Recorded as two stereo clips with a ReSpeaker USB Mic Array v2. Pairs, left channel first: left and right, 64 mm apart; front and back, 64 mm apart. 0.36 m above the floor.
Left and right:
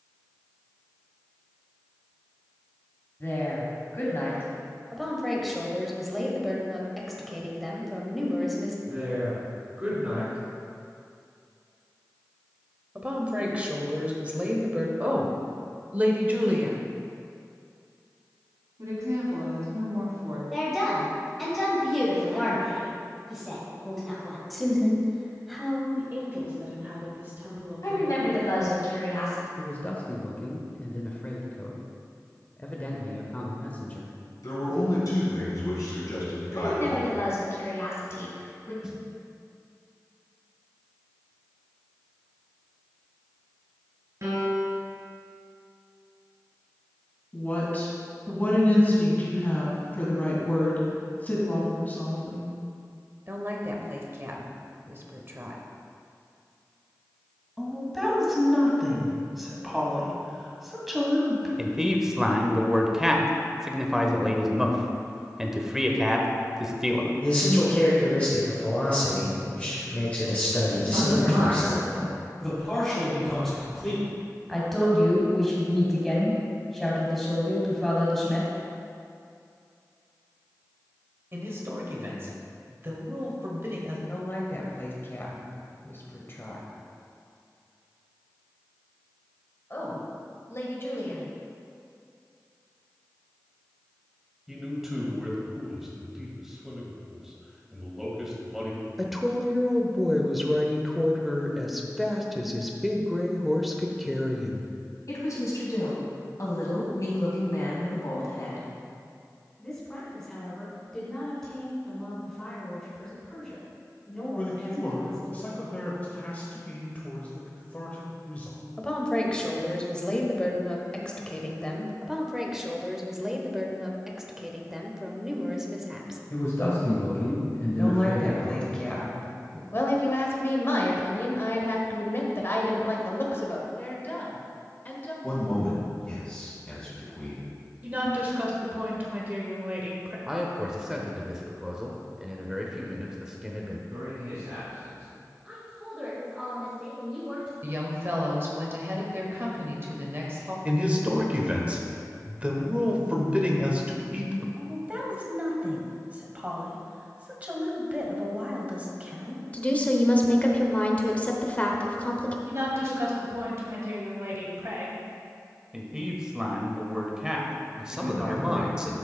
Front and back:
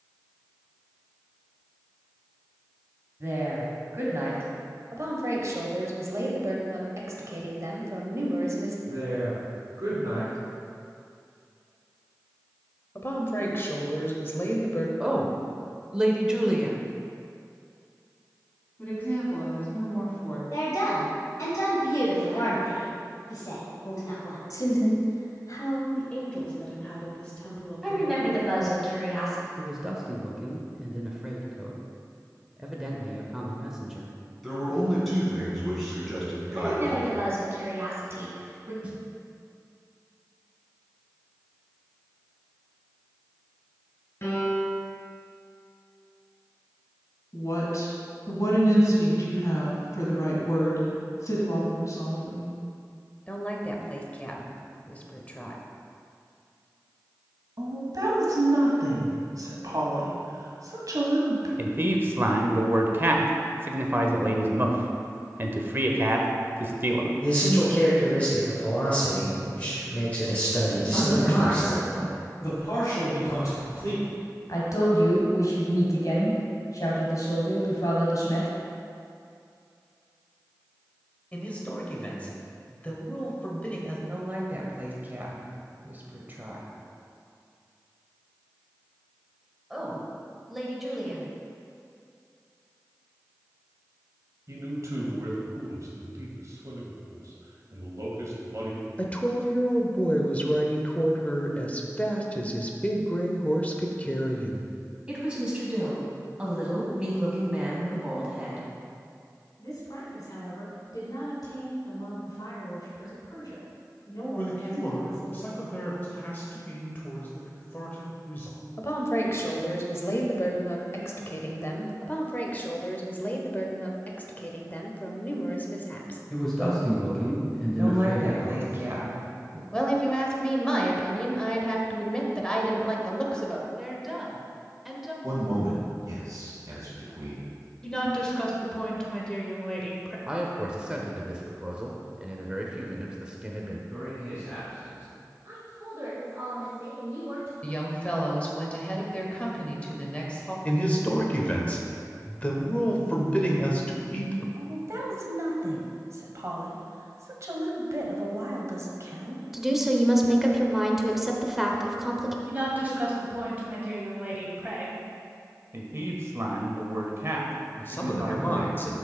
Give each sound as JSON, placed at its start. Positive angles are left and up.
{"t": 3.2, "sound": "a woman speaking", "azimuth_deg": 135, "distance_m": 2.5}
{"t": 4.9, "sound": "a woman speaking", "azimuth_deg": 180, "distance_m": 1.4}
{"t": 8.9, "sound": "a woman speaking", "azimuth_deg": -150, "distance_m": 2.5}
{"t": 12.9, "sound": "a woman speaking", "azimuth_deg": -30, "distance_m": 1.2}
{"t": 15.0, "sound": "a woman speaking", "azimuth_deg": -120, "distance_m": 1.0}
{"t": 18.8, "sound": "a woman speaking", "azimuth_deg": -60, "distance_m": 2.5}
{"t": 20.5, "sound": "a woman speaking", "azimuth_deg": 5, "distance_m": 1.7}
{"t": 24.5, "sound": "a woman speaking", "azimuth_deg": 0, "distance_m": 1.6}
{"t": 26.0, "sound": "a woman speaking", "azimuth_deg": -60, "distance_m": 1.2}
{"t": 27.8, "sound": "a woman speaking", "azimuth_deg": 85, "distance_m": 2.5}
{"t": 29.6, "sound": "a man speaking", "azimuth_deg": 105, "distance_m": 0.9}
{"t": 34.4, "sound": "a man speaking", "azimuth_deg": 90, "distance_m": 3.0}
{"t": 36.5, "sound": "a woman speaking", "azimuth_deg": 130, "distance_m": 2.5}
{"t": 38.8, "sound": "a snare drum", "azimuth_deg": -155, "distance_m": 1.0}
{"t": 44.2, "sound": "a piano", "azimuth_deg": -55, "distance_m": 2.5}
{"t": 47.3, "sound": "a woman speaking", "azimuth_deg": 30, "distance_m": 2.0}
{"t": 53.3, "sound": "a woman speaking", "azimuth_deg": -60, "distance_m": 1.1}
{"t": 57.6, "sound": "a woman speaking", "azimuth_deg": 180, "distance_m": 2.0}
{"t": 61.6, "sound": "a man speaking", "azimuth_deg": -170, "distance_m": 0.9}
{"t": 67.2, "sound": "a man speaking", "azimuth_deg": 45, "distance_m": 1.6}
{"t": 70.8, "sound": "a man speaking", "azimuth_deg": -60, "distance_m": 3.0}
{"t": 72.4, "sound": "a man speaking", "azimuth_deg": 10, "distance_m": 2.5}
{"t": 74.5, "sound": "a woman speaking", "azimuth_deg": 5, "distance_m": 2.5}
{"t": 81.3, "sound": "a man speaking", "azimuth_deg": -60, "distance_m": 1.7}
{"t": 84.1, "sound": "a woman speaking", "azimuth_deg": 130, "distance_m": 1.5}
{"t": 89.7, "sound": "a woman speaking", "azimuth_deg": 90, "distance_m": 1.7}
{"t": 94.5, "sound": "a man speaking", "azimuth_deg": -175, "distance_m": 2.0}
{"t": 99.0, "sound": "a woman speaking", "azimuth_deg": -5, "distance_m": 0.8}
{"t": 105.1, "sound": "a woman speaking", "azimuth_deg": 105, "distance_m": 2.5}
{"t": 109.6, "sound": "a woman speaking", "azimuth_deg": 15, "distance_m": 2.5}
{"t": 114.3, "sound": "a man speaking", "azimuth_deg": 40, "distance_m": 1.1}
{"t": 118.8, "sound": "a woman speaking", "azimuth_deg": 20, "distance_m": 1.2}
{"t": 122.0, "sound": "a woman speaking", "azimuth_deg": -15, "distance_m": 1.0}
{"t": 126.3, "sound": "a man speaking", "azimuth_deg": 80, "distance_m": 1.7}
{"t": 127.8, "sound": "a woman speaking", "azimuth_deg": 155, "distance_m": 1.7}
{"t": 129.7, "sound": "a woman speaking", "azimuth_deg": 70, "distance_m": 1.2}
{"t": 133.8, "sound": "a woman speaking", "azimuth_deg": 95, "distance_m": 1.3}
{"t": 135.2, "sound": "a man speaking", "azimuth_deg": 160, "distance_m": 1.9}
{"t": 137.8, "sound": "a woman speaking", "azimuth_deg": -65, "distance_m": 1.3}
{"t": 140.3, "sound": "a man speaking", "azimuth_deg": -150, "distance_m": 0.8}
{"t": 143.9, "sound": "a man speaking", "azimuth_deg": -110, "distance_m": 3.5}
{"t": 145.4, "sound": "a woman speaking", "azimuth_deg": -150, "distance_m": 1.6}
{"t": 147.6, "sound": "a woman speaking", "azimuth_deg": -60, "distance_m": 1.5}
{"t": 150.7, "sound": "a man speaking", "azimuth_deg": -40, "distance_m": 1.2}
{"t": 154.6, "sound": "a woman speaking", "azimuth_deg": -155, "distance_m": 1.5}
{"t": 159.5, "sound": "a woman speaking", "azimuth_deg": 100, "distance_m": 0.8}
{"t": 162.5, "sound": "a woman speaking", "azimuth_deg": -125, "distance_m": 2.0}
{"t": 165.7, "sound": "a man speaking", "azimuth_deg": -165, "distance_m": 1.4}
{"t": 167.8, "sound": "a man speaking", "azimuth_deg": -20, "distance_m": 1.1}